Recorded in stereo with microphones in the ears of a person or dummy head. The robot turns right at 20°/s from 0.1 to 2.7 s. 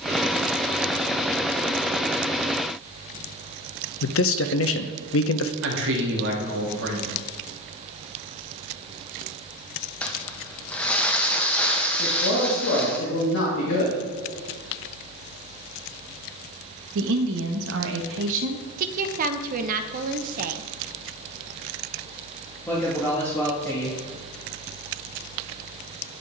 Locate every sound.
4.0 s a man speaking: 65° left (ahead or behind), 0.5 m
5.6 s a man speaking: 60° right (ahead or behind), 1.2 m
10.0 s crumpling: 5° left (ahead or behind), 0.6 m
12.0 s a man speaking: 85° left, 1.5 m
16.9 s a woman speaking: 70° right (ahead or behind), 0.9 m
18.8 s a woman speaking: 50° right (ahead or behind), 0.5 m
22.7 s a man speaking: 10° left (ahead or behind), 1.2 m